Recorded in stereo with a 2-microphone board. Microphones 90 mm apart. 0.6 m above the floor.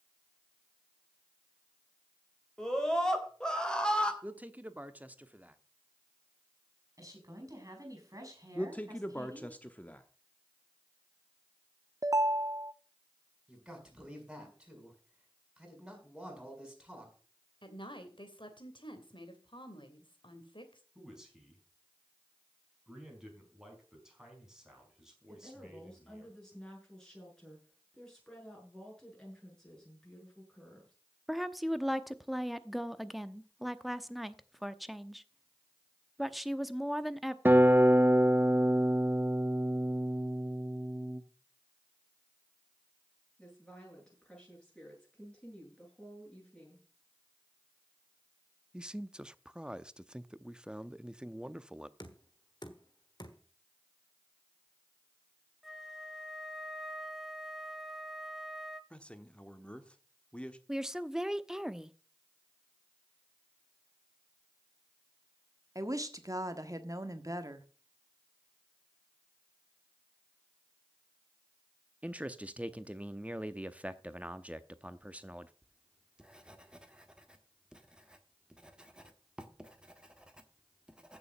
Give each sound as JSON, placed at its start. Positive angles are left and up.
{"t": 2.6, "sound": "a scream", "side_deg": 5, "distance_m": 3.5}
{"t": 4.2, "sound": "a man speaking", "side_deg": -15, "distance_m": 1.1}
{"t": 7.0, "sound": "a woman speaking", "side_deg": -35, "distance_m": 6.0}
{"t": 8.6, "sound": "a man speaking", "side_deg": 15, "distance_m": 0.9}
{"t": 12.0, "sound": "a ringtone", "side_deg": -40, "distance_m": 0.6}
{"t": 13.5, "sound": "a man speaking", "side_deg": -10, "distance_m": 6.5}
{"t": 17.6, "sound": "a woman speaking", "side_deg": 65, "distance_m": 2.5}
{"t": 20.9, "sound": "a man speaking", "side_deg": -5, "distance_m": 5.0}
{"t": 25.3, "sound": "a woman speaking", "side_deg": 10, "distance_m": 7.0}
{"t": 31.3, "sound": "a woman speaking", "side_deg": 0, "distance_m": 0.8}
{"t": 37.5, "sound": "a guitar", "side_deg": -25, "distance_m": 1.0}
{"t": 43.4, "sound": "a woman speaking", "side_deg": 10, "distance_m": 8.5}
{"t": 48.7, "sound": "a man speaking", "side_deg": -10, "distance_m": 0.6}
{"t": 52.0, "sound": "knocking", "side_deg": 55, "distance_m": 1.5}
{"t": 55.6, "sound": "a flute", "side_deg": -5, "distance_m": 1.4}
{"t": 58.9, "sound": "a man speaking", "side_deg": 15, "distance_m": 1.3}
{"t": 60.7, "sound": "a woman speaking", "side_deg": -5, "distance_m": 0.7}
{"t": 65.8, "sound": "a woman speaking", "side_deg": -40, "distance_m": 1.4}
{"t": 72.0, "sound": "a man speaking", "side_deg": -15, "distance_m": 0.7}
{"t": 75.6, "sound": "writing", "side_deg": -10, "distance_m": 1.6}